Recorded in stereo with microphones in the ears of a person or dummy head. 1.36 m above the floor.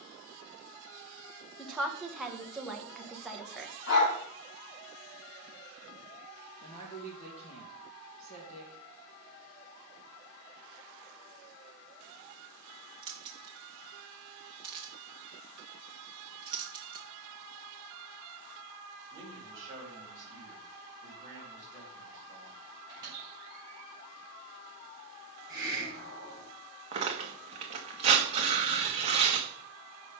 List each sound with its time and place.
1.6 s a woman speaking: 10° right (ahead or behind), 1.1 m
3.9 s a dog barking: 45° left (ahead or behind), 3.5 m
6.6 s a woman speaking: 25° left (ahead or behind), 2 m
13.0 s keys jangling: 30° right (ahead or behind), 0.5 m
19.1 s a man speaking: 30° right (ahead or behind), 4.5 m
22.9 s a squeak: 30° right (ahead or behind), 4 m
25.5 s a hiss: 50° left (ahead or behind), 3 m
26.9 s tearing paper: 45° right (ahead or behind), 1.3 m